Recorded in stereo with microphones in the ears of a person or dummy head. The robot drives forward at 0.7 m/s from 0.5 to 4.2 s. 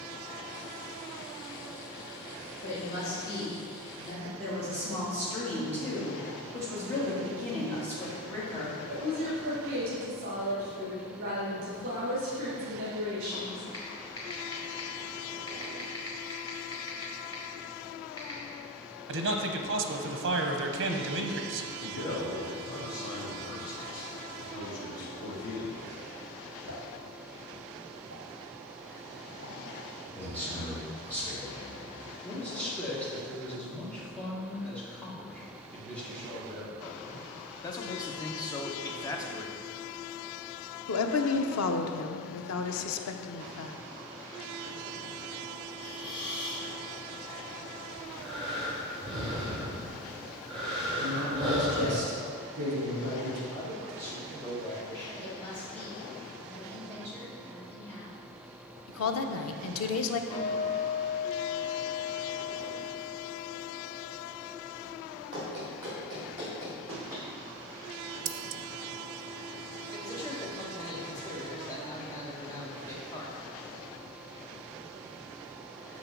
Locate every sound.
2.6 s a woman speaking: 55° left (ahead or behind), 1.9 m; by 4.3 s 35° left (ahead or behind), 2.5 m
4.4 s a woman speaking: 10° left (ahead or behind), 2.5 m
8.9 s a woman speaking: 50° right (ahead or behind), 1.7 m
13.7 s typing on a keyboard: 20° left (ahead or behind), 1.5 m
19.1 s a man speaking: 65° right (ahead or behind), 0.8 m
21.8 s a man speaking: 55° left (ahead or behind), 2 m
26.7 s a pop: 60° right (ahead or behind), 1.6 m
30.1 s a man speaking: 10° left (ahead or behind), 2.5 m
32.2 s a man speaking: 5° left (ahead or behind), 1.5 m
37.6 s a man speaking: 20° left (ahead or behind), 0.7 m
40.9 s a woman speaking: 80° left, 0.7 m
45.8 s a hiss: 50° left (ahead or behind), 2.5 m
48.0 s breathing: 5° left (ahead or behind), 1.1 m
51.0 s a man speaking: 60° right (ahead or behind), 2.5 m
53.5 s a man speaking: 10° left (ahead or behind), 2.0 m
55.1 s a woman speaking: 10° left (ahead or behind), 2 m
58.9 s a woman speaking: 85° left, 0.6 m
60.3 s a guitar: 25° right (ahead or behind), 3 m
65.3 s running footsteps: 25° right (ahead or behind), 2.5 m; by 67.2 s 5° right (ahead or behind), 5 m
68.2 s scissors: 45° right (ahead or behind), 0.5 m
69.9 s a man speaking: 15° left (ahead or behind), 1.4 m